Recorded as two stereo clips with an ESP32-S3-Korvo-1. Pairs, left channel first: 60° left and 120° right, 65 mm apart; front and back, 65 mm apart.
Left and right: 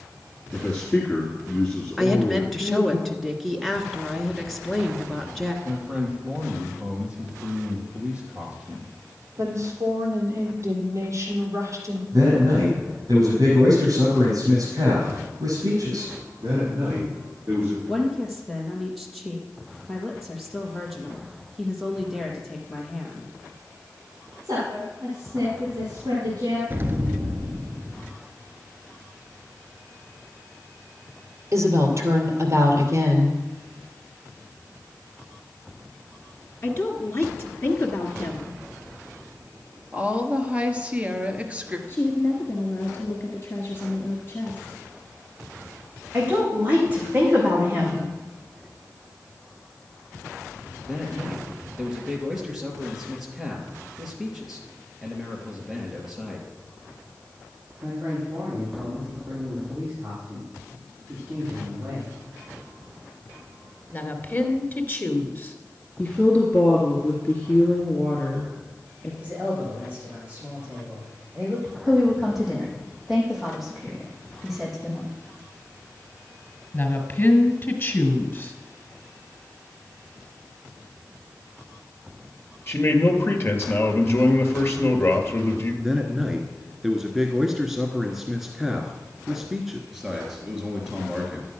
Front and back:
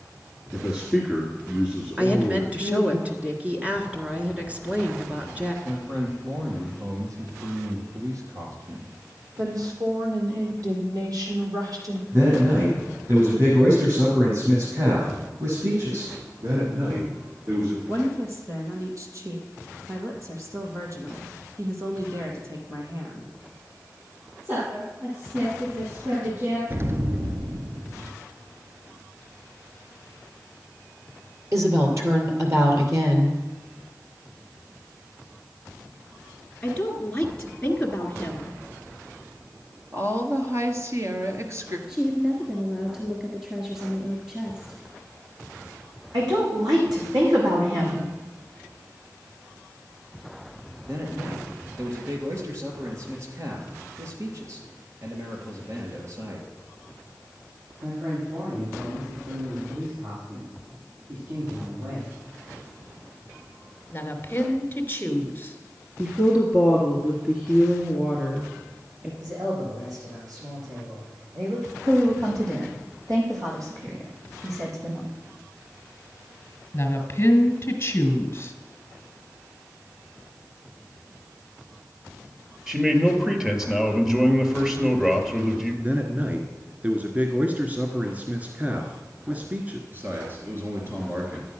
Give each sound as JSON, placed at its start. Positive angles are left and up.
{"t": 0.5, "sound": "a man speaking", "azimuth_deg": 115, "distance_m": 1.9}
{"t": 2.0, "sound": "a woman speaking", "azimuth_deg": 145, "distance_m": 1.6}
{"t": 5.6, "sound": "a man speaking", "azimuth_deg": 160, "distance_m": 3.0}
{"t": 9.4, "sound": "a woman speaking", "azimuth_deg": -160, "distance_m": 3.5}
{"t": 12.1, "sound": "a man speaking", "azimuth_deg": -140, "distance_m": 5.0}
{"t": 16.4, "sound": "a man speaking", "azimuth_deg": -175, "distance_m": 6.5}
{"t": 17.9, "sound": "a woman speaking", "azimuth_deg": 150, "distance_m": 3.0}
{"t": 24.4, "sound": "a woman speaking", "azimuth_deg": -135, "distance_m": 4.5}
{"t": 26.7, "sound": "an explosion", "azimuth_deg": -155, "distance_m": 0.6}
{"t": 31.5, "sound": "a woman speaking", "azimuth_deg": -150, "distance_m": 2.5}
{"t": 36.6, "sound": "a woman speaking", "azimuth_deg": 60, "distance_m": 1.3}
{"t": 39.9, "sound": "a woman speaking", "azimuth_deg": 175, "distance_m": 1.6}
{"t": 41.9, "sound": "a woman speaking", "azimuth_deg": 100, "distance_m": 1.6}
{"t": 46.1, "sound": "a woman speaking", "azimuth_deg": 170, "distance_m": 5.5}
{"t": 50.9, "sound": "a man speaking", "azimuth_deg": 155, "distance_m": 3.0}
{"t": 57.8, "sound": "a man speaking", "azimuth_deg": 175, "distance_m": 5.5}
{"t": 63.9, "sound": "a woman speaking", "azimuth_deg": 35, "distance_m": 1.4}
{"t": 66.0, "sound": "a woman speaking", "azimuth_deg": 115, "distance_m": 1.8}
{"t": 69.2, "sound": "a man speaking", "azimuth_deg": 170, "distance_m": 6.5}
{"t": 71.9, "sound": "a woman speaking", "azimuth_deg": 155, "distance_m": 5.0}
{"t": 76.7, "sound": "a woman speaking", "azimuth_deg": 30, "distance_m": 1.8}
{"t": 82.7, "sound": "a man speaking", "azimuth_deg": 100, "distance_m": 2.0}
{"t": 85.8, "sound": "a man speaking", "azimuth_deg": 160, "distance_m": 1.1}
{"t": 89.9, "sound": "a man speaking", "azimuth_deg": 155, "distance_m": 2.0}